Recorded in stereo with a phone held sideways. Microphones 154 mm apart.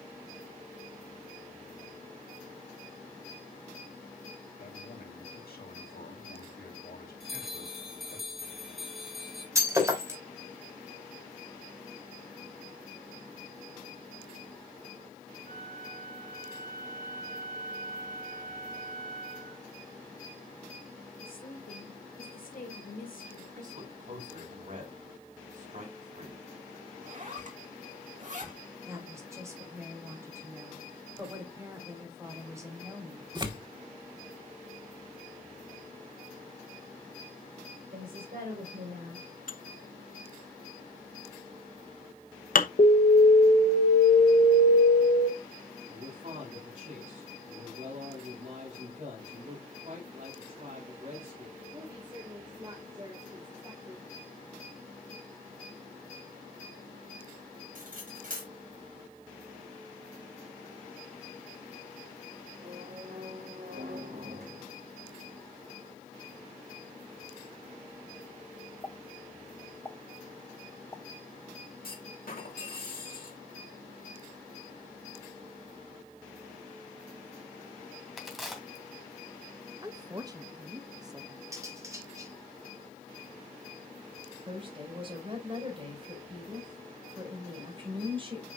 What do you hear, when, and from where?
4.6 s a man speaking: 85° left, 2.5 m
7.2 s a bell: centre (ahead or behind), 3.5 m
9.6 s breaking glass: 20° right (ahead or behind), 4 m
15.5 s a flute: 65° right (ahead or behind), 2 m
21.2 s a woman speaking: 70° left (ahead or behind), 2.5 m
23.6 s a man speaking: 60° right (ahead or behind), 4.5 m
27.0 s a zipper: 55° right (ahead or behind), 2.5 m
28.9 s a woman speaking: 20° right (ahead or behind), 3 m
33.4 s tearing paper: 30° right (ahead or behind), 1.1 m
37.9 s a woman speaking: 85° right, 4 m
39.5 s dishes clattering: 65° left (ahead or behind), 0.8 m
42.8 s an alarm: 70° left (ahead or behind), 1.0 m
45.9 s a man speaking: 55° right (ahead or behind), 3.5 m
51.7 s a woman speaking: 30° right (ahead or behind), 2.0 m
57.8 s cutlery clinking: 70° right (ahead or behind), 4 m
62.6 s a squeak: 75° right (ahead or behind), 2.5 m
68.8 s a pop: 15° left (ahead or behind), 1.1 m
71.8 s a clunk: 75° left (ahead or behind), 2 m
78.2 s a crack: centre (ahead or behind), 2.5 m
79.8 s a woman speaking: 25° right (ahead or behind), 1.1 m
81.5 s cutlery clinking: 20° right (ahead or behind), 1.9 m
84.5 s a woman speaking: 35° right (ahead or behind), 5 m